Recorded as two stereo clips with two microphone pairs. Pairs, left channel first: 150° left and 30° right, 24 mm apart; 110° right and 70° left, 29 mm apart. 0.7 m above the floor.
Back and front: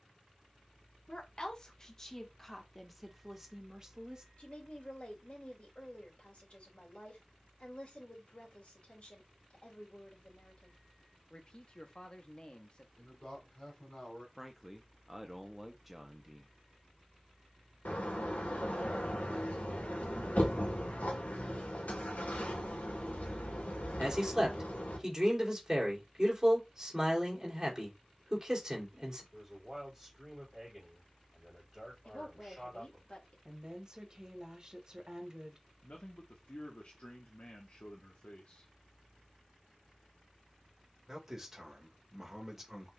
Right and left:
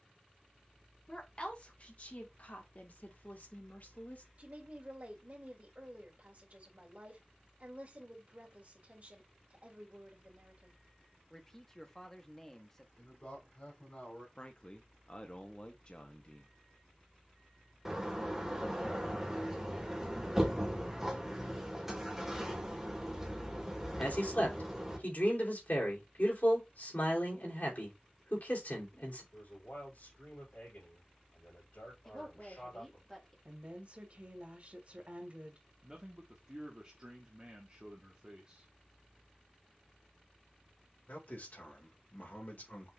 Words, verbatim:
Where else could she have caught them, said Felicity, merciless. She made me relate many of the earlier passages of my life and listen with breathless attention to every word of the narrative. Repeat your father's name, said in about half an hour. Frankly, I don't like John Dee. As he slept, he dreamed of his fairy, beautiful, smiling, and happy, who kissed him and said, there was a wild scream of agony, and then a dark arm shot up. But and then Sir Kay lashed at Sir Andred. Nothing but the fear of a strange man showed in her face. About this time, Muhammad's uncle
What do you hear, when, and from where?
1.1 s a woman speaking: 160° right, 1.7 m; by 4.2 s 90° right, 1.8 m
4.4 s a woman speaking: 115° left, 2.5 m
11.3 s a man speaking: 175° right, 0.9 m
13.0 s a man speaking: 155° right, 3 m
14.4 s a man speaking: 105° right, 0.8 m
17.9 s a door slam: 150° left, 1.5 m
24.0 s a man speaking: 100° right, 3 m
29.3 s a man speaking: 110° right, 3 m
32.0 s a woman speaking: straight behind, 1.5 m
33.5 s a woman speaking: 30° left, 1.9 m
35.8 s a man speaking: 135° left, 1.1 m
41.1 s a man speaking: 110° right, 2.0 m